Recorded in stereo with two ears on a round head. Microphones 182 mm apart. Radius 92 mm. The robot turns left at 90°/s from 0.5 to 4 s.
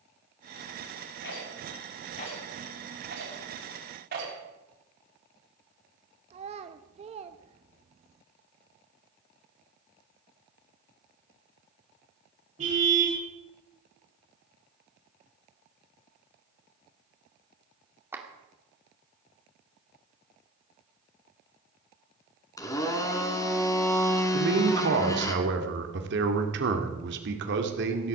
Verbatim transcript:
The main cause, however, of their return was because they knew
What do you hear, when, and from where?
1.2 s a rattle: 55° left (ahead or behind), 5.5 m; by 4.4 s 55° right (ahead or behind), 5.5 m
6.3 s a child speaking: 30° right (ahead or behind), 0.6 m
12.6 s a car horn: 35° right (ahead or behind), 4 m
18.1 s a clap: 10° right (ahead or behind), 1.9 m
22.6 s a blender: 15° left (ahead or behind), 2.0 m
24.3 s a man speaking: 60° right (ahead or behind), 2.5 m